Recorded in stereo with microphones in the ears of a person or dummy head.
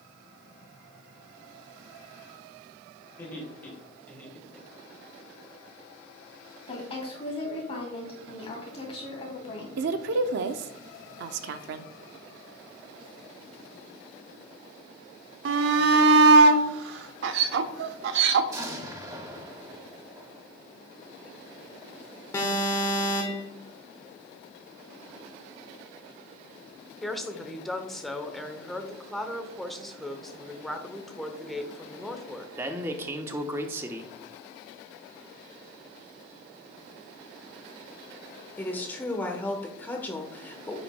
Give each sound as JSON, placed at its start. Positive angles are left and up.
{"t": 3.2, "sound": "laughter", "side_deg": 15, "distance_m": 3.0}
{"t": 6.7, "sound": "a woman speaking", "side_deg": 30, "distance_m": 2.5}
{"t": 9.8, "sound": "a woman speaking", "side_deg": -60, "distance_m": 0.6}
{"t": 15.4, "sound": "a shout", "side_deg": -75, "distance_m": 0.8}
{"t": 18.5, "sound": "an explosion", "side_deg": -20, "distance_m": 1.3}
{"t": 22.3, "sound": "an alarm", "side_deg": 15, "distance_m": 1.3}
{"t": 27.0, "sound": "a woman speaking", "side_deg": 0, "distance_m": 0.9}
{"t": 32.6, "sound": "a man speaking", "side_deg": -15, "distance_m": 0.8}
{"t": 38.6, "sound": "a woman speaking", "side_deg": 15, "distance_m": 1.1}